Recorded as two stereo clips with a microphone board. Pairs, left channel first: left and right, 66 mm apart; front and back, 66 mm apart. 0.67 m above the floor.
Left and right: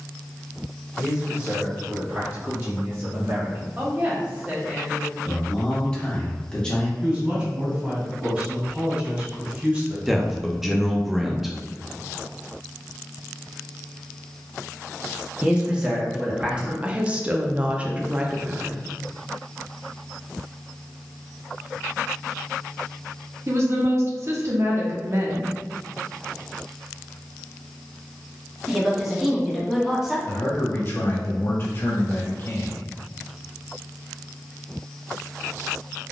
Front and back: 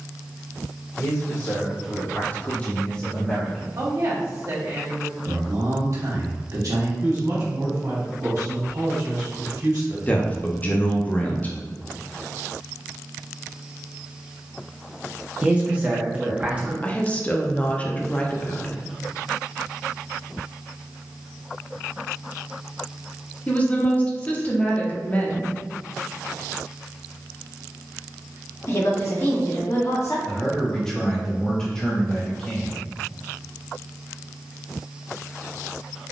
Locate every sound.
1.0 s a man speaking: 20° right, 2.0 m; by 3.7 s 90° right, 1.5 m
3.8 s a woman speaking: 150° right, 1.4 m
5.2 s a man speaking: 165° left, 1.3 m
7.0 s a woman speaking: 160° right, 1.9 m
10.1 s a man speaking: 10° right, 0.7 m
15.4 s a man speaking: 140° right, 1.0 m
16.8 s a woman speaking: 40° right, 0.6 m
23.5 s a woman speaking: 60° right, 1.0 m
28.7 s a woman speaking: 10° right, 1.4 m
30.3 s a man speaking: 75° left, 1.2 m